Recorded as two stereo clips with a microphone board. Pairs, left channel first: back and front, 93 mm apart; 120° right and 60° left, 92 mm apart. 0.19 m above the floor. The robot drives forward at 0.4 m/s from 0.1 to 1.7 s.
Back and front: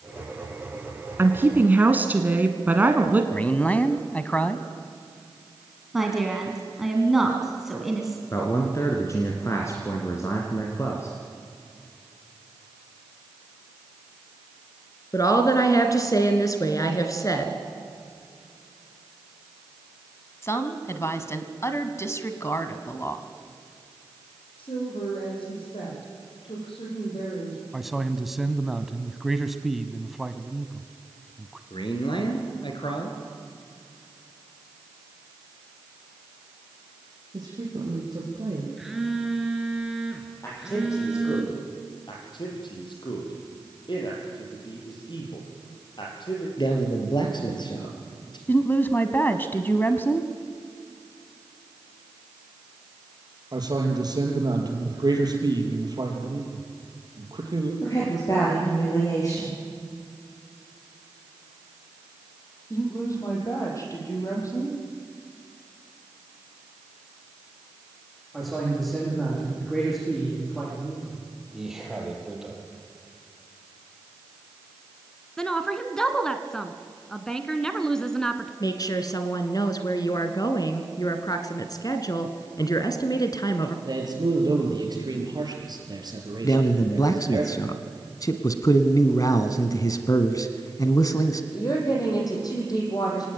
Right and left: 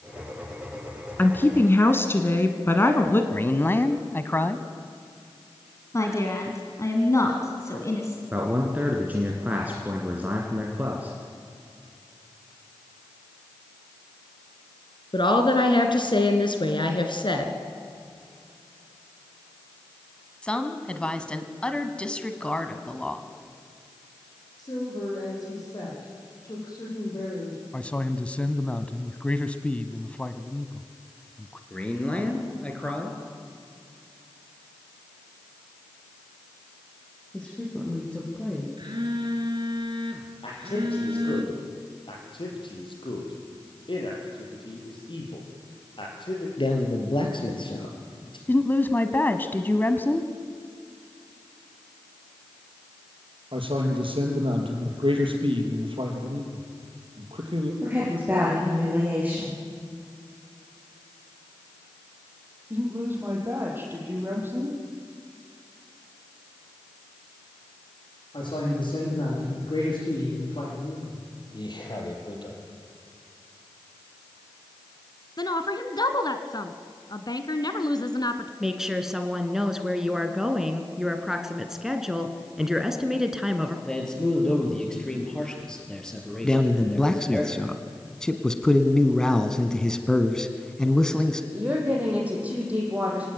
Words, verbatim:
I'm keeping house today, but I don't live. Greenland? I cried. My dear aunt, I am not so innocent. About one third of the junior class are going to resign from their clubs. But all that I have to say in this way I have said. Some advised an utter disregard of the law. Silver, as he sat, took certain berries. I saw him descend the mountain with greater speed than the flight of an eagle. Greenland? I cried. This frequently took place. Activity is good. Activity is good. Inactivity is evil. Activity... Down in the blacksmith shop. Didn't lose my badge, did you, Remsen? I saw him descend the mountain with greater speed than the flight of an eagle, and quickly looked... Her head was bowed in humiliation. Didn't lose my badge, did you, Remsen? I saw him descend the mountain with greater speed than the flight of an eagle. Yeah, they pulled up. Then offer him double that sum. A banker never loses an opportunity. Make sure someone knows where you are going, your approximate schedule, and your estimated time over. They had smoothed over the extreme harshness of their separation. Down in the blacksmith shop, Chip was putting new rowels into his spurs and whistling. You're getting into too deep water.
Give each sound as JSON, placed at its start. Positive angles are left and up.
{"t": 1.2, "sound": "a woman speaking", "azimuth_deg": -55, "distance_m": 1.6}
{"t": 3.3, "sound": "a man speaking", "azimuth_deg": -130, "distance_m": 1.0}
{"t": 5.9, "sound": "a woman speaking", "azimuth_deg": -85, "distance_m": 2.0}
{"t": 8.3, "sound": "a man speaking", "azimuth_deg": 130, "distance_m": 2.5}
{"t": 15.1, "sound": "a woman speaking", "azimuth_deg": -135, "distance_m": 2.5}
{"t": 20.4, "sound": "a woman speaking", "azimuth_deg": 170, "distance_m": 1.6}
{"t": 24.6, "sound": "a woman speaking", "azimuth_deg": -170, "distance_m": 8.0}
{"t": 27.7, "sound": "a man speaking", "azimuth_deg": -80, "distance_m": 1.0}
{"t": 31.7, "sound": "a man speaking", "azimuth_deg": 165, "distance_m": 3.5}
{"t": 37.3, "sound": "a woman speaking", "azimuth_deg": -35, "distance_m": 4.5}
{"t": 38.8, "sound": "a phone buzzing", "azimuth_deg": 85, "distance_m": 3.0}
{"t": 40.4, "sound": "a man speaking", "azimuth_deg": -125, "distance_m": 8.5}
{"t": 42.1, "sound": "a man speaking", "azimuth_deg": -150, "distance_m": 6.0}
{"t": 46.6, "sound": "a man speaking", "azimuth_deg": -145, "distance_m": 4.0}
{"t": 48.5, "sound": "a woman speaking", "azimuth_deg": -150, "distance_m": 1.1}
{"t": 53.5, "sound": "a man speaking", "azimuth_deg": 40, "distance_m": 4.5}
{"t": 57.8, "sound": "a woman speaking", "azimuth_deg": 130, "distance_m": 5.0}
{"t": 62.7, "sound": "a woman speaking", "azimuth_deg": 125, "distance_m": 5.5}
{"t": 68.3, "sound": "a man speaking", "azimuth_deg": -95, "distance_m": 9.5}
{"t": 71.5, "sound": "a man speaking", "azimuth_deg": -85, "distance_m": 4.5}
{"t": 75.4, "sound": "a woman speaking", "azimuth_deg": -95, "distance_m": 1.5}
{"t": 78.6, "sound": "a woman speaking", "azimuth_deg": 145, "distance_m": 2.0}
{"t": 83.8, "sound": "a man speaking", "azimuth_deg": -40, "distance_m": 4.5}
{"t": 86.4, "sound": "a man speaking", "azimuth_deg": 160, "distance_m": 1.5}
{"t": 91.5, "sound": "a woman speaking", "azimuth_deg": 135, "distance_m": 6.0}